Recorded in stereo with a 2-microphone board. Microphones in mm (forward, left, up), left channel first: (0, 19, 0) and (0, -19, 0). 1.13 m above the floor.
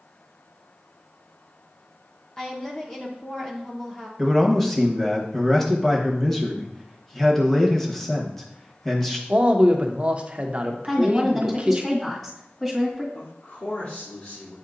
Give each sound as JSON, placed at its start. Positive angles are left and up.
{"t": 2.4, "sound": "a woman speaking", "side_deg": 15, "distance_m": 0.7}
{"t": 4.2, "sound": "a man speaking", "side_deg": 10, "distance_m": 0.9}
{"t": 9.3, "sound": "a man speaking", "side_deg": -30, "distance_m": 0.6}
{"t": 10.8, "sound": "a woman speaking", "side_deg": 5, "distance_m": 1.6}
{"t": 13.1, "sound": "a man speaking", "side_deg": 50, "distance_m": 2.5}